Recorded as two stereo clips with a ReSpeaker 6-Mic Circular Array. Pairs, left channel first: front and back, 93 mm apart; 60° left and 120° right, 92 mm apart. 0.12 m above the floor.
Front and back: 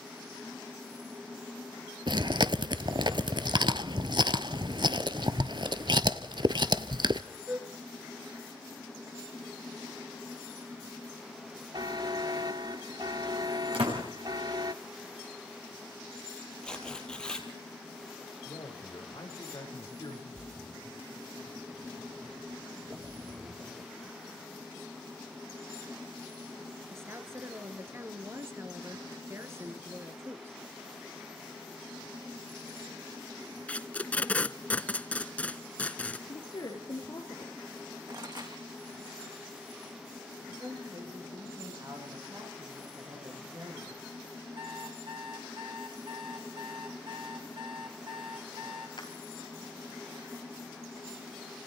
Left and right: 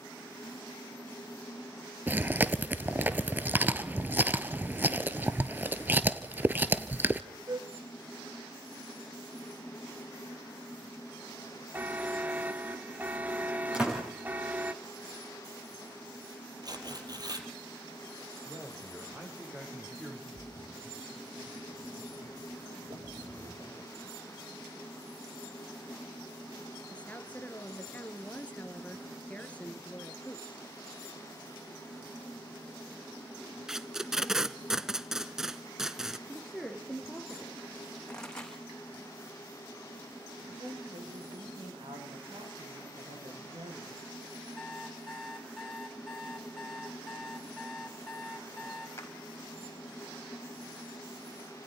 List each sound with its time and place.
2.1 s chewing: 175° left, 0.7 m
7.5 s a flute: 120° right, 1.1 m
11.7 s a buzzer: 175° left, 0.6 m
13.7 s a door slam: 160° left, 6.5 m
16.6 s tearing paper: 80° right, 3 m
18.4 s a man speaking: 45° right, 6 m
20.3 s a splash: 125° right, 1.3 m
26.9 s a woman speaking: 130° left, 1.6 m
33.7 s tape being pulled: 45° right, 0.6 m
36.3 s a woman speaking: 30° right, 2.5 m
38.1 s a pop: 140° left, 6.5 m
40.5 s a woman speaking: 135° right, 9 m
44.6 s an alarm clock: 145° left, 3.5 m
49.0 s a clap: 5° left, 1.9 m